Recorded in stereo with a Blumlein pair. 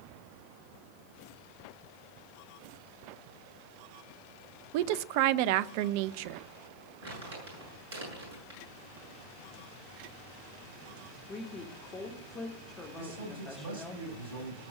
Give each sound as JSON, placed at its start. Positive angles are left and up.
{"t": 4.7, "sound": "a woman speaking", "azimuth_deg": -45, "distance_m": 0.6}
{"t": 7.0, "sound": "crumpling", "azimuth_deg": -60, "distance_m": 8.0}
{"t": 11.3, "sound": "a woman speaking", "azimuth_deg": 25, "distance_m": 2.0}
{"t": 12.9, "sound": "a man speaking", "azimuth_deg": -60, "distance_m": 8.0}